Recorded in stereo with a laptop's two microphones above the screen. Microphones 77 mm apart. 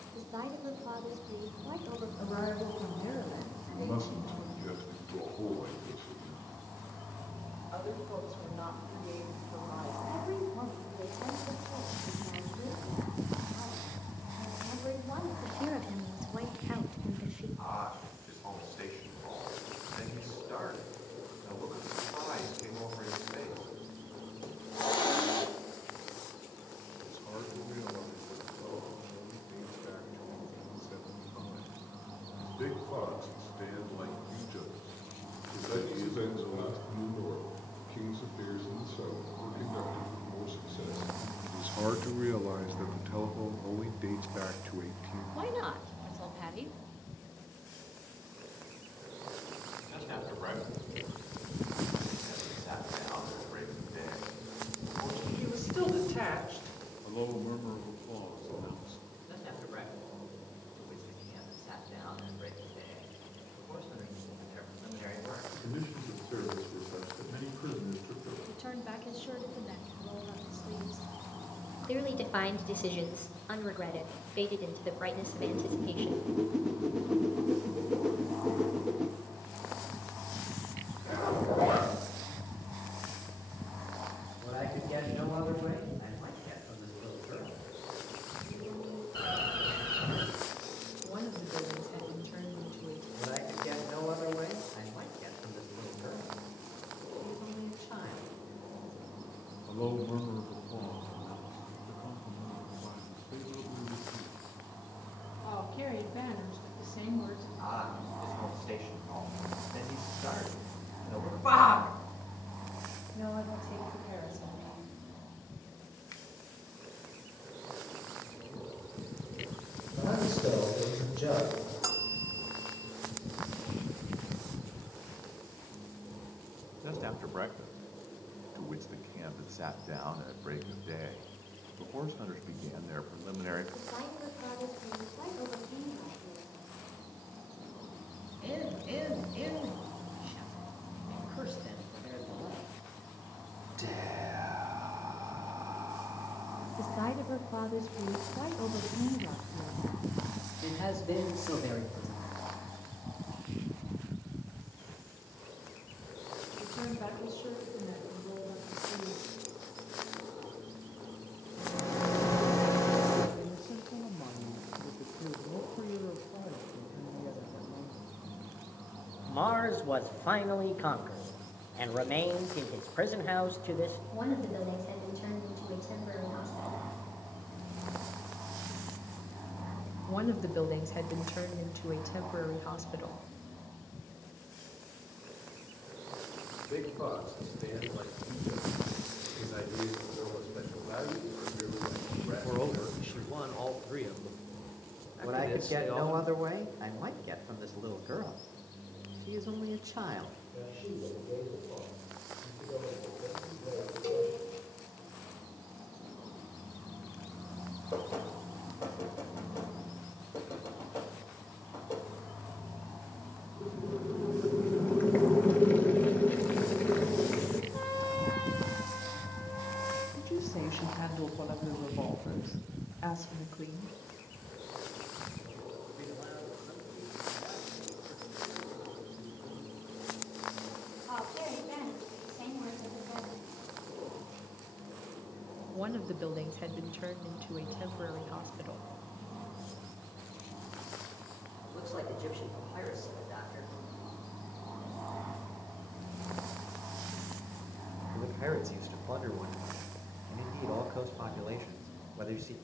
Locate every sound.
0.1 s a woman speaking: 50° right (ahead or behind), 0.9 m
2.2 s a woman speaking: 55° left (ahead or behind), 1.2 m
3.7 s a man speaking: 50° left (ahead or behind), 1.8 m
7.7 s a woman speaking: 55° left (ahead or behind), 4 m
10.1 s a woman speaking: 60° left (ahead or behind), 1.8 m
15.4 s a woman speaking: 10° right (ahead or behind), 0.6 m
17.6 s a man speaking: 30° left (ahead or behind), 5 m
24.4 s a hiss: 80° left, 1.1 m
26.9 s a man speaking: 35° left (ahead or behind), 0.9 m
32.4 s a man speaking: 35° left (ahead or behind), 2.5 m
35.7 s a man speaking: 80° left, 2.5 m
41.4 s a man speaking: 20° right (ahead or behind), 0.5 m
45.4 s a woman speaking: 10° right (ahead or behind), 0.8 m
49.9 s a man speaking: 70° left (ahead or behind), 5 m
55.4 s a woman speaking: 30° left (ahead or behind), 3 m
57.0 s a man speaking: 70° left (ahead or behind), 1.1 m
59.3 s a man speaking: 65° left (ahead or behind), 4.5 m
65.5 s a man speaking: 70° left (ahead or behind), 2.5 m
68.5 s a woman speaking: 5° left (ahead or behind), 1.4 m
71.8 s a woman speaking: 20° left (ahead or behind), 0.7 m
75.2 s a whoosh: 10° right (ahead or behind), 0.7 m
81.0 s a zipper: 70° left (ahead or behind), 2.5 m
84.4 s a man speaking: 80° left, 3 m
89.1 s a bird: 80° left, 4.5 m
91.0 s a woman speaking: 35° left (ahead or behind), 1.8 m
93.2 s a man speaking: 50° left (ahead or behind), 1.7 m
99.7 s a man speaking: 50° left (ahead or behind), 0.9 m
105.4 s a woman speaking: 70° left (ahead or behind), 1.5 m
107.6 s a man speaking: 60° left (ahead or behind), 5.5 m
111.5 s a shout: 40° left (ahead or behind), 1.3 m
113.1 s a woman speaking: 65° left (ahead or behind), 4.5 m
116.1 s a finger snap: 50° left (ahead or behind), 0.7 m
120.0 s a man speaking: 55° left (ahead or behind), 4.5 m
121.8 s a bell: 45° right (ahead or behind), 1.0 m
126.8 s a man speaking: 45° right (ahead or behind), 0.6 m
133.7 s a woman speaking: 50° left (ahead or behind), 1.6 m
138.4 s a man speaking: 15° right (ahead or behind), 1.5 m
143.8 s whispering: 40° right (ahead or behind), 1.2 m
146.8 s a woman speaking: 45° left (ahead or behind), 0.9 m
150.6 s a man speaking: 40° left (ahead or behind), 2.5 m
156.6 s a woman speaking: 50° left (ahead or behind), 1.3 m
161.6 s a rattle: 40° left (ahead or behind), 1.0 m
163.4 s a woman speaking: 50° left (ahead or behind), 0.6 m
169.3 s a man speaking: 25° left (ahead or behind), 0.6 m
174.1 s a woman speaking: 40° left (ahead or behind), 2 m
180.1 s a woman speaking: 35° left (ahead or behind), 0.7 m
186.5 s a man speaking: 40° left (ahead or behind), 3.5 m
192.4 s a man speaking: 15° left (ahead or behind), 0.5 m
195.2 s a man speaking: 50° right (ahead or behind), 0.7 m
200.5 s a man speaking: 35° left (ahead or behind), 4.5 m
204.0 s a cowbell: 45° left (ahead or behind), 1.7 m
207.9 s knocking: 40° left (ahead or behind), 2.5 m
213.6 s boiling: 20° left (ahead or behind), 0.9 m
217.7 s a trumpet: 45° left (ahead or behind), 3 m
220.2 s a woman speaking: 40° left (ahead or behind), 0.9 m
225.9 s a man speaking: 45° left (ahead or behind), 2.5 m
231.1 s a woman speaking: 65° left (ahead or behind), 5.5 m
235.7 s a woman speaking: 25° right (ahead or behind), 0.5 m
241.6 s a man speaking: 45° left (ahead or behind), 4 m
248.1 s a man speaking: 40° right (ahead or behind), 0.8 m